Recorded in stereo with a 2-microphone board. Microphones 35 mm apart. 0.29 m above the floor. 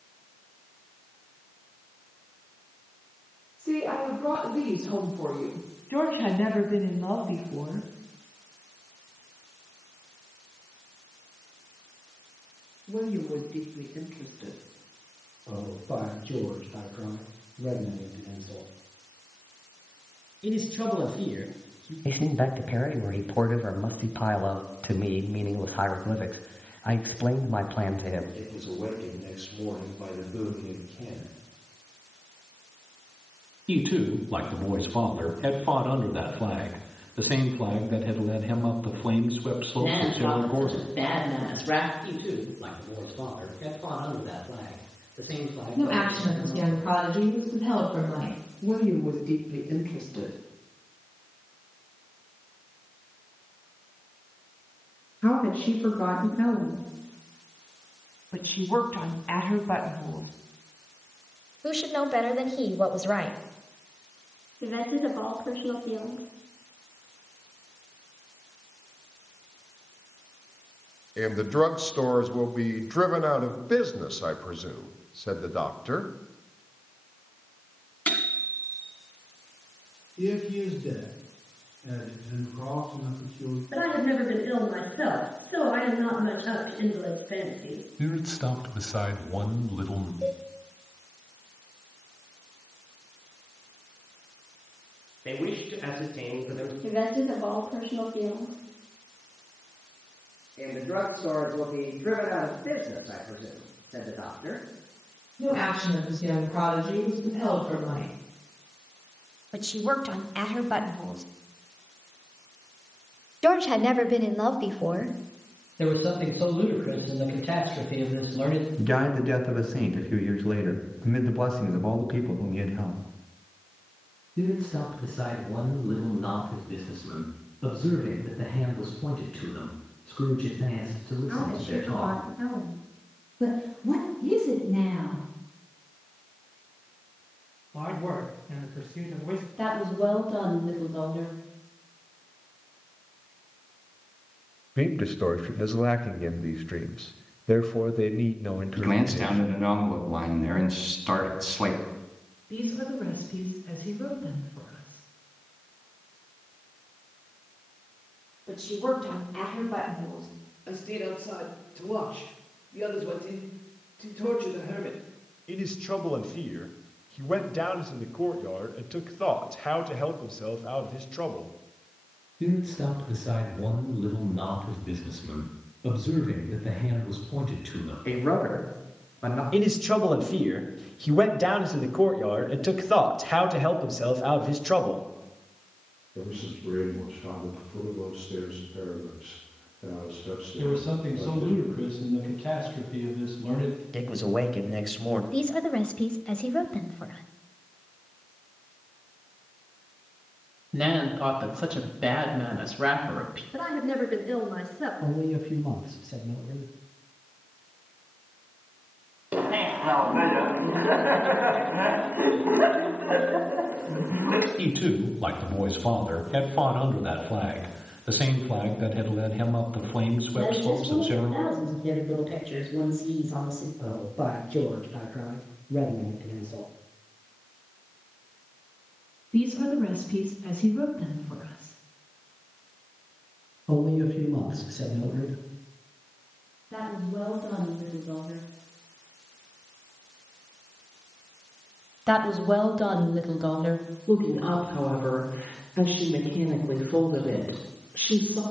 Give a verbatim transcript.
See, I have brought these home for you. George had never been in love before. William was deeply interested. Oh, by George, I cried, reddening to insult. In his trouble and fear, hastening back to Perry, where he pored over a musty pile of, to me, meaningless hieroglyphics, I explained my plan to him. It was awakened next morning by the booming of a cannon. He, too, like the boy's father, had fought under that flag, the same flag that had led him up the flame-swept slopes of Cerro Gordo. Bad Naz, right? He, too, like the boy's father, had fought under that flag, the same flag... No action of this young prodigy was withheld from life. William was deeply interested. How had she forgotten Ellen? But she worked on at her buttonholes. Who should know better than he what was right? Divested of all personal feelings. And the drugstores will be driven out of business, I presume, said the doctor. If he is dead, added Pencroft in a peculiar... But I have never been ill myself, so I am not much up to invalid fancy. Spirit stopped beside one little... They wished to ascertain for them... Divested of all personal feelings. And the drugstores will be driven out of business, I presume, said the doctor. No action of this young prodigy was withheld from life. But she worked on at her buttonholes. George had never been in love before. There was something so ludicrous in the catastrophe of this learned... He died the death of a saint a few years later, amid the blessings of all the people whom he had helped. Spirit stopped beside one little knot of businessmen, observing that the hand was pointed to them. Scrooge advanced to listen oh, to their talk. No. But what is it now? Hard work and the pursuit of wisdom. That was well done, little donor. Dream distortion is lacking in these dreams. Therefore, they need no interpretation. He glanced down at an envelope lying there and started slightly. These are the recipes as he wrote them for us. But she worked on at her buttonholes. I stayed outside to watch. The others went in to torture the hermit. In his trouble and fear, he went down into the courtyard and took thought how to help himself out of his trouble. Spirit stopped beside one little knot of businessmen, observing that the hand was pointed to them. A rudder. In his trouble and fear, he went down into the courtyard and took thought how to help himself out of his trouble. Ever since Braden was found at the foot of those stairs in Paradise, and I was steps there was something so ludicrous in the catastrophe of this learned... Dick was awakened next morning. These are the recipes as he wrote them for us. Nan thought that such a bad man as Rapper... But I have never been ill myself. Only a few months, said Milton. He, too, like the boy's father, had fought under that flag, the same flag that had led him up the flame-swept slopes of Cerro. Thousands of vivid little pictures one sees on the sea. Oh, by George, I cried, reddening to insult. These are the recipes as he wrote them for us. Only a few months, said Mildred. That was well done, little daughter. That was well done, little daughter. Looking up, however, as she mechanically folded it, she saw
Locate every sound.
3.6 s a woman speaking: 20° left (ahead or behind), 9.5 m
5.9 s a woman speaking: 60° left (ahead or behind), 1.8 m
12.9 s a woman speaking: 35° left (ahead or behind), 4 m
15.5 s a man speaking: 35° left (ahead or behind), 6 m
20.4 s a man speaking: 25° left (ahead or behind), 3.5 m
22.1 s a man speaking: 45° left (ahead or behind), 1.4 m
28.3 s a man speaking: 15° left (ahead or behind), 8.5 m
33.7 s a man speaking: 45° right (ahead or behind), 1.8 m
39.8 s a woman speaking: 50° left (ahead or behind), 5.5 m
42.0 s a man speaking: 50° left (ahead or behind), 5.5 m
45.8 s a woman speaking: 45° left (ahead or behind), 7.5 m
48.6 s a woman speaking: 30° left (ahead or behind), 7.5 m
55.2 s a woman speaking: 55° left (ahead or behind), 4.5 m
58.3 s a woman speaking: 55° left (ahead or behind), 1.9 m
61.6 s a woman speaking: 20° right (ahead or behind), 1.3 m
64.6 s a woman speaking: 70° left (ahead or behind), 3 m
71.2 s a man speaking: 15° left (ahead or behind), 1.1 m
78.1 s a microwave: 55° left (ahead or behind), 2 m
80.2 s a man speaking: 15° left (ahead or behind), 8 m
83.7 s a woman speaking: 60° left (ahead or behind), 5.5 m
88.0 s a man speaking: 20° left (ahead or behind), 1.7 m
90.2 s a cowbell: 5° left (ahead or behind), 5.5 m
95.2 s a man speaking: 35° left (ahead or behind), 4.5 m
96.8 s a woman speaking: 50° left (ahead or behind), 5.5 m
100.6 s a man speaking: 65° left (ahead or behind), 4.5 m
105.4 s a woman speaking: 5° left (ahead or behind), 6 m
109.5 s a woman speaking: 10° right (ahead or behind), 1.4 m
113.4 s a woman speaking: 20° right (ahead or behind), 0.9 m
115.8 s a man speaking: 65° left (ahead or behind), 4.5 m
118.8 s a man speaking: 15° left (ahead or behind), 2 m
124.4 s a man speaking: 30° left (ahead or behind), 3 m
131.3 s a woman speaking: centre (ahead or behind), 4.5 m
133.4 s a woman speaking: 15° left (ahead or behind), 4.5 m
137.7 s a man speaking: 30° left (ahead or behind), 7 m
139.6 s a woman speaking: 15° left (ahead or behind), 7 m
144.8 s a man speaking: 20° left (ahead or behind), 1.0 m
148.8 s a man speaking: centre (ahead or behind), 2.5 m
152.5 s a woman speaking: 65° left (ahead or behind), 4 m
158.5 s a woman speaking: 15° left (ahead or behind), 9.5 m
160.7 s a man speaking: 55° left (ahead or behind), 5 m
165.5 s a man speaking: 25° left (ahead or behind), 1.2 m
172.4 s a man speaking: centre (ahead or behind), 6.5 m
178.1 s a man speaking: 70° left (ahead or behind), 3.5 m
179.5 s a man speaking: centre (ahead or behind), 1.3 m
186.2 s a man speaking: 25° left (ahead or behind), 6.5 m
190.6 s a man speaking: 40° left (ahead or behind), 8 m
193.9 s a man speaking: 5° left (ahead or behind), 1.5 m
195.3 s a woman speaking: 35° left (ahead or behind), 1.1 m
200.7 s a woman speaking: 20° right (ahead or behind), 1.8 m
203.5 s a woman speaking: 30° left (ahead or behind), 3 m
205.0 s a man speaking: 20° left (ahead or behind), 1.5 m
209.3 s laughter: 60° right (ahead or behind), 1.6 m
214.6 s a man speaking: 35° right (ahead or behind), 2 m
220.3 s a woman speaking: centre (ahead or behind), 7.5 m
223.8 s a man speaking: 40° left (ahead or behind), 5 m
229.3 s a woman speaking: 55° left (ahead or behind), 3.5 m
233.7 s a man speaking: 5° right (ahead or behind), 4.5 m
236.7 s a woman speaking: 30° left (ahead or behind), 3.5 m
242.1 s a woman speaking: centre (ahead or behind), 1.6 m
244.1 s a woman speaking: 40° left (ahead or behind), 4 m